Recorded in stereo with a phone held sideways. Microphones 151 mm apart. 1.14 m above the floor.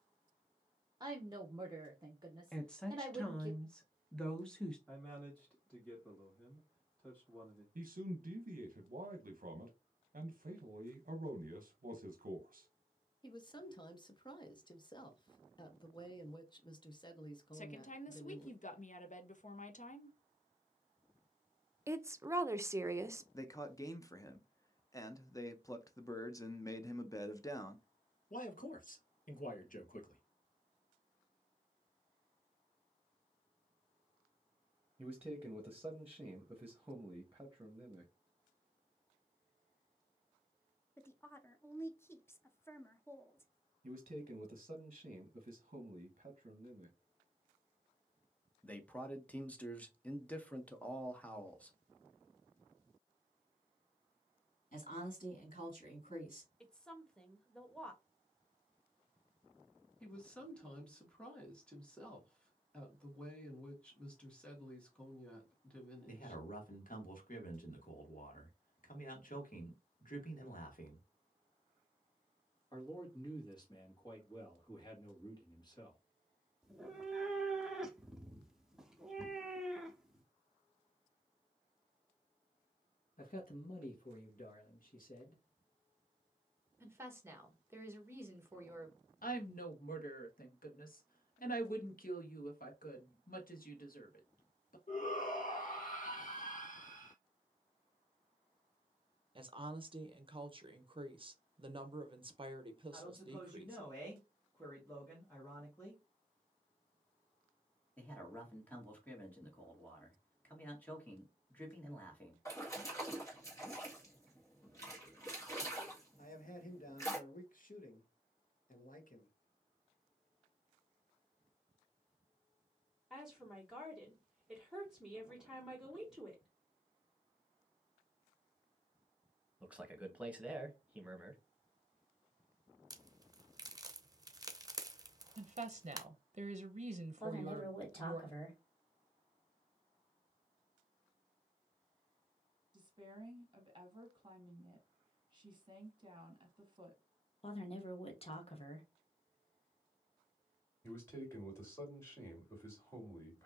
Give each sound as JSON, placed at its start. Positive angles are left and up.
{"t": 1.0, "sound": "a woman speaking", "side_deg": -25, "distance_m": 0.8}
{"t": 2.5, "sound": "a woman speaking", "side_deg": 5, "distance_m": 0.6}
{"t": 4.9, "sound": "a man speaking", "side_deg": 5, "distance_m": 1.4}
{"t": 7.8, "sound": "a man speaking", "side_deg": -65, "distance_m": 0.8}
{"t": 13.2, "sound": "a woman speaking", "side_deg": 30, "distance_m": 0.9}
{"t": 17.5, "sound": "a woman speaking", "side_deg": 55, "distance_m": 0.7}
{"t": 21.9, "sound": "a woman speaking", "side_deg": -20, "distance_m": 0.5}
{"t": 23.3, "sound": "a man speaking", "side_deg": 20, "distance_m": 0.6}
{"t": 28.3, "sound": "a man speaking", "side_deg": 65, "distance_m": 1.1}
{"t": 35.0, "sound": "a man speaking", "side_deg": -15, "distance_m": 1.0}
{"t": 41.0, "sound": "a woman speaking", "side_deg": 15, "distance_m": 0.7}
{"t": 43.8, "sound": "a man speaking", "side_deg": -45, "distance_m": 1.1}
{"t": 48.6, "sound": "a man speaking", "side_deg": 10, "distance_m": 0.8}
{"t": 54.7, "sound": "a woman speaking", "side_deg": 60, "distance_m": 2.5}
{"t": 56.6, "sound": "a woman speaking", "side_deg": 5, "distance_m": 1.1}
{"t": 60.0, "sound": "a woman speaking", "side_deg": 5, "distance_m": 1.7}
{"t": 66.1, "sound": "a man speaking", "side_deg": 65, "distance_m": 1.5}
{"t": 72.7, "sound": "a man speaking", "side_deg": 30, "distance_m": 1.7}
{"t": 76.6, "sound": "a cat meowing", "side_deg": -5, "distance_m": 0.8}
{"t": 83.2, "sound": "a man speaking", "side_deg": 65, "distance_m": 1.3}
{"t": 86.8, "sound": "a woman speaking", "side_deg": -15, "distance_m": 1.3}
{"t": 89.2, "sound": "a woman speaking", "side_deg": 70, "distance_m": 1.2}
{"t": 94.9, "sound": "a shout", "side_deg": 60, "distance_m": 1.1}
{"t": 99.3, "sound": "a woman speaking", "side_deg": -35, "distance_m": 0.8}
{"t": 102.9, "sound": "a man speaking", "side_deg": 15, "distance_m": 1.6}
{"t": 108.0, "sound": "a man speaking", "side_deg": 10, "distance_m": 2.0}
{"t": 112.5, "sound": "a splash", "side_deg": 20, "distance_m": 1.8}
{"t": 116.2, "sound": "a man speaking", "side_deg": 65, "distance_m": 1.3}
{"t": 123.1, "sound": "a woman speaking", "side_deg": 0, "distance_m": 2.0}
{"t": 129.6, "sound": "a man speaking", "side_deg": -10, "distance_m": 1.1}
{"t": 132.9, "sound": "a crack", "side_deg": -25, "distance_m": 0.7}
{"t": 135.4, "sound": "a woman speaking", "side_deg": -50, "distance_m": 0.6}
{"t": 137.2, "sound": "a woman speaking", "side_deg": 25, "distance_m": 2.5}
{"t": 142.7, "sound": "a woman speaking", "side_deg": -30, "distance_m": 1.6}
{"t": 147.4, "sound": "a woman speaking", "side_deg": 40, "distance_m": 0.9}
{"t": 150.8, "sound": "a man speaking", "side_deg": 15, "distance_m": 2.5}